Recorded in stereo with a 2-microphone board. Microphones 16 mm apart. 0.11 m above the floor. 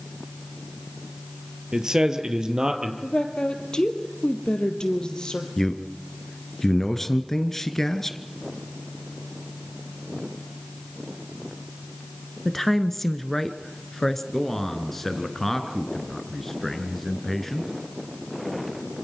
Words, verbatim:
It says it is not an... Rebecca, do you think we'd better do as the circle... You... you know something? She gasped. The time seemed ripe for us... Go on, said Lecoq, who could not restrain his impatience.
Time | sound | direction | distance
1.7 | a man speaking | 40° right (ahead or behind) | 2.5 m
3.0 | a woman speaking | 65° left (ahead or behind) | 3 m
5.6 | a man speaking | 25° left (ahead or behind) | 1.4 m
12.4 | a woman speaking | 15° left (ahead or behind) | 1.2 m
14.3 | a man speaking | 15° left (ahead or behind) | 1.7 m